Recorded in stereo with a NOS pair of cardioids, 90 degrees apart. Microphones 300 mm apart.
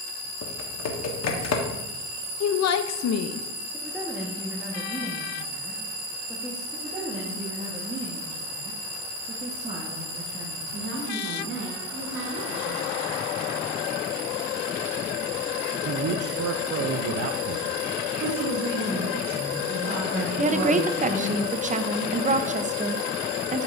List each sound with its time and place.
0.4 s typing on a keyboard: 65° left, 1.3 m
2.4 s a woman speaking: 60° left, 0.7 m
3.7 s a woman speaking: 5° right, 1.3 m
6.7 s a woman speaking: 25° right, 1.8 m
10.7 s a woman speaking: 50° right, 1.7 m
15.8 s a man speaking: 55° right, 0.6 m
18.1 s a woman speaking: 50° right, 2.5 m
20.4 s a woman speaking: 25° right, 0.8 m